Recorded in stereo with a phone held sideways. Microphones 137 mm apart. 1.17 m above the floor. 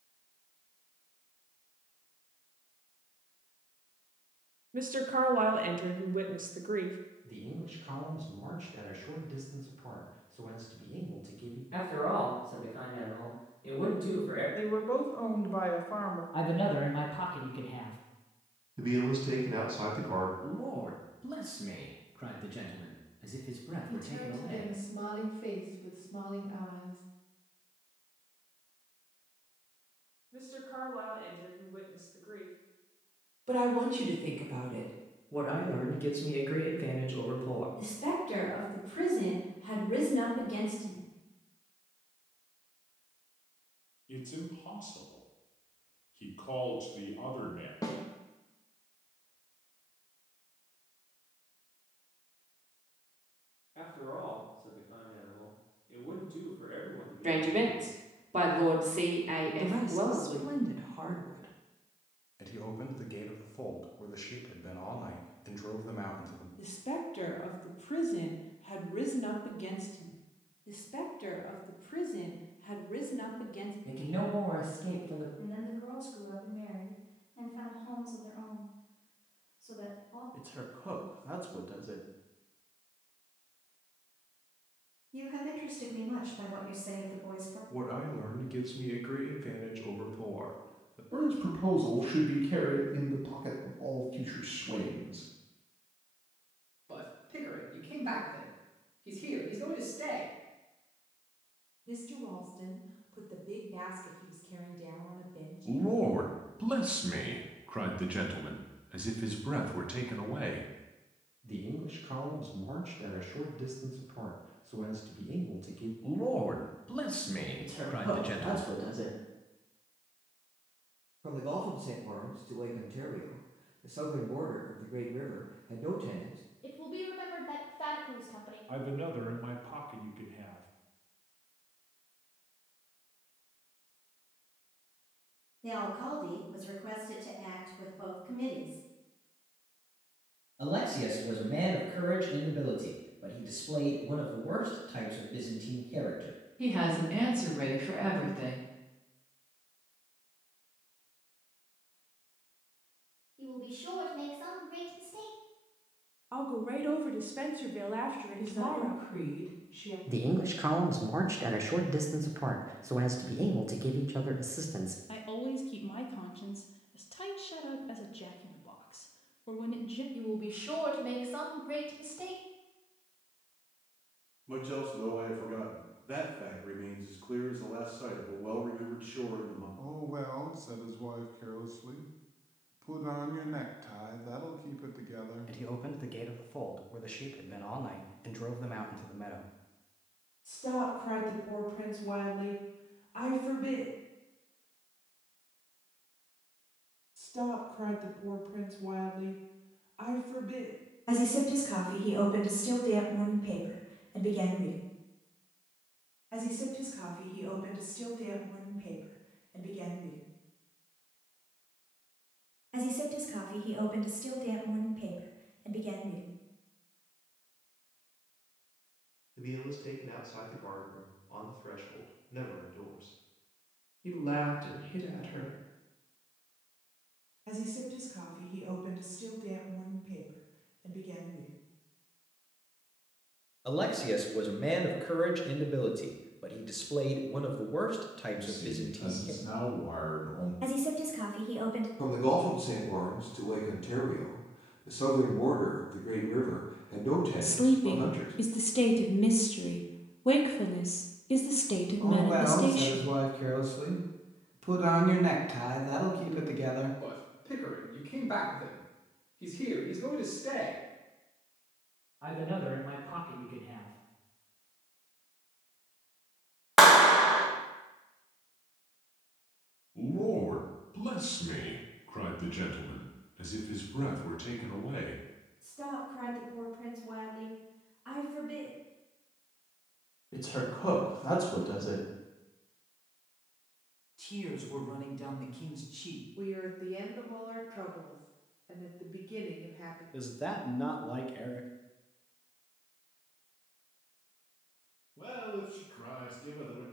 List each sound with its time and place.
4.7 s a woman speaking: 85° right, 0.5 m
7.2 s a man speaking: 60° right (ahead or behind), 1.2 m
11.7 s a man speaking: 80° left, 2 m
14.5 s a woman speaking: 15° left (ahead or behind), 0.6 m
16.3 s a man speaking: 40° left (ahead or behind), 0.9 m
18.8 s a man speaking: 40° right (ahead or behind), 1.3 m
20.4 s a man speaking: 15° right (ahead or behind), 0.8 m
23.9 s a woman speaking: 85° left, 1.3 m
30.3 s a woman speaking: 20° right (ahead or behind), 2.0 m
33.5 s a woman speaking: 65° right (ahead or behind), 1.3 m
35.3 s a man speaking: 15° left (ahead or behind), 1.0 m
37.8 s a woman speaking: 60° left (ahead or behind), 1.8 m
44.1 s a man speaking: 65° left (ahead or behind), 0.9 m
47.8 s a snare drum: 25° left (ahead or behind), 0.7 m
53.8 s a man speaking: 70° left (ahead or behind), 2.0 m
57.2 s a woman speaking: 60° right (ahead or behind), 0.9 m
59.6 s a woman speaking: 25° right (ahead or behind), 0.7 m
62.4 s a man speaking: 25° left (ahead or behind), 0.7 m
66.6 s a woman speaking: 55° left (ahead or behind), 0.6 m
70.7 s a woman speaking: 80° left, 0.7 m
73.8 s a woman speaking: 35° right (ahead or behind), 1.2 m
75.4 s a woman speaking: 50° left (ahead or behind), 2 m
80.3 s a woman speaking: 15° right (ahead or behind), 0.6 m
85.1 s a woman speaking: 55° right (ahead or behind), 1.0 m
87.7 s a man speaking: centre (ahead or behind), 0.9 m
91.1 s a man speaking: 45° right (ahead or behind), 1.2 m
96.9 s a man speaking: 45° right (ahead or behind), 1.7 m
101.9 s a woman speaking: 40° right (ahead or behind), 1.0 m
105.7 s a man speaking: 10° right (ahead or behind), 0.7 m
111.4 s a man speaking: 55° right (ahead or behind), 1.0 m
116.0 s a man speaking: 10° left (ahead or behind), 0.7 m
117.6 s a woman speaking: 10° right (ahead or behind), 1.2 m
121.2 s a man speaking: 50° right (ahead or behind), 0.6 m
126.6 s a woman speaking: 40° left (ahead or behind), 0.6 m
128.7 s a man speaking: 55° right (ahead or behind), 0.6 m
135.6 s a woman speaking: centre (ahead or behind), 1.7 m
140.6 s a man speaking: 75° right (ahead or behind), 1.2 m
146.6 s a woman speaking: 10° right (ahead or behind), 1.0 m
153.4 s a woman speaking: 60° right (ahead or behind), 1.4 m
156.3 s a woman speaking: 15° right (ahead or behind), 0.6 m
158.4 s a woman speaking: 20° left (ahead or behind), 2 m
160.1 s a man speaking: 20° right (ahead or behind), 0.6 m
165.1 s a woman speaking: 45° left (ahead or behind), 0.6 m
170.1 s a woman speaking: 15° right (ahead or behind), 0.9 m
174.5 s a man speaking: 15° right (ahead or behind), 1.5 m
179.8 s a man speaking: 25° right (ahead or behind), 0.5 m
185.5 s a man speaking: 10° left (ahead or behind), 0.5 m
190.4 s a woman speaking: 65° left (ahead or behind), 1.5 m
197.2 s a woman speaking: 50° right (ahead or behind), 1.0 m
201.1 s a woman speaking: 25° left (ahead or behind), 1.7 m
206.3 s a woman speaking: 10° left (ahead or behind), 2.5 m
212.7 s a woman speaking: 70° right (ahead or behind), 1.0 m
219.4 s a man speaking: 75° left (ahead or behind), 1.2 m
224.0 s a woman speaking: 75° left (ahead or behind), 1.4 m
227.5 s a woman speaking: 55° right (ahead or behind), 1.0 m
233.7 s a man speaking: centre (ahead or behind), 0.7 m
238.3 s a man speaking: 30° left (ahead or behind), 1.4 m
240.6 s a woman speaking: 55° right (ahead or behind), 0.9 m
242.0 s a man speaking: 45° left (ahead or behind), 0.8 m
247.4 s a woman speaking: 45° left (ahead or behind), 0.5 m
252.0 s a man speaking: 55° right (ahead or behind), 0.8 m
257.0 s a man speaking: 25° left (ahead or behind), 1.6 m
262.2 s a man speaking: 20° right (ahead or behind), 1.2 m
266.8 s a clap: 5° right (ahead or behind), 0.7 m
269.9 s a man speaking: 60° left (ahead or behind), 1.1 m
275.6 s a woman speaking: 5° right (ahead or behind), 2.5 m
280.3 s a woman speaking: 25° left (ahead or behind), 1.1 m
284.2 s a man speaking: centre (ahead or behind), 1.2 m
286.4 s a woman speaking: 25° right (ahead or behind), 1.2 m
290.1 s a man speaking: 5° left (ahead or behind), 0.5 m
295.2 s a man speaking: 35° left (ahead or behind), 0.8 m